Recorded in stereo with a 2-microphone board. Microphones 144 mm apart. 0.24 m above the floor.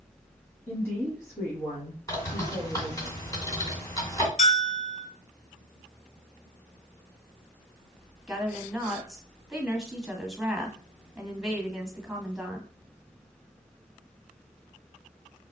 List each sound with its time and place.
0.7 s a woman speaking: 20° left (ahead or behind), 1.5 m
2.1 s a bird: 25° left (ahead or behind), 1.9 m
4.4 s a bell: 60° left (ahead or behind), 1.1 m
8.3 s a woman speaking: centre (ahead or behind), 1.7 m